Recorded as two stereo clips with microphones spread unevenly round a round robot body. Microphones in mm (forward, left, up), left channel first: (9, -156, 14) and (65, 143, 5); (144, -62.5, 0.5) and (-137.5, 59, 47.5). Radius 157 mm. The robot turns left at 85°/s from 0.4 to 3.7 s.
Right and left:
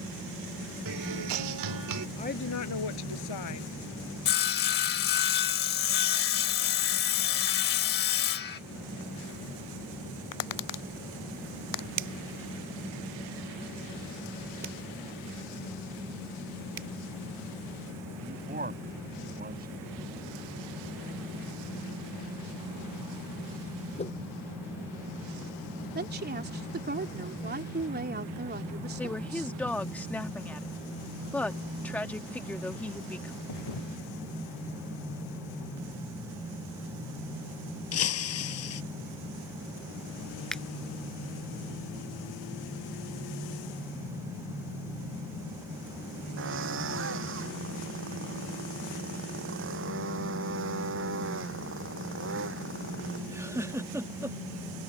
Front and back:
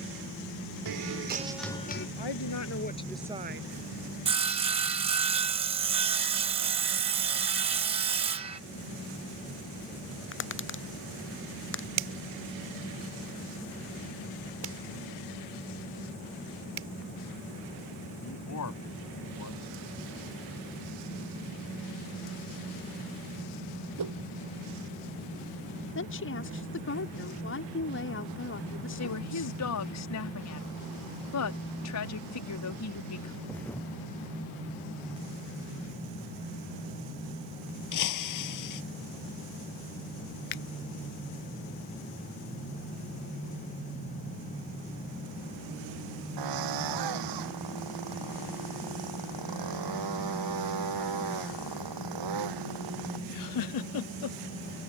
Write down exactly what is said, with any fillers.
I do not know what to decide. Four. Then she asked the gardener why he lay out there under the stones. They were his dogs snapping at him. But, tragic figure though he had become. Ha ha ha ha.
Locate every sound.
0.8 s a guitar: 130° left; by 2.1 s 30° left
2.2 s a woman speaking: 25° right; by 3.7 s 160° right
4.2 s sawing: 145° right
10.3 s tapping: 80° right
12.0 s a finger snap: 135° left
18.2 s a man speaking: 15° left
24.0 s a whoosh: 175° right
25.9 s a woman speaking: 25° left
29.0 s a woman speaking: 15° right
33.4 s a thud: 110° right
37.9 s breaking glass: 55° right
40.5 s a finger snap: 10° right
46.4 s a drill: 135° left
53.3 s a giggle: straight ahead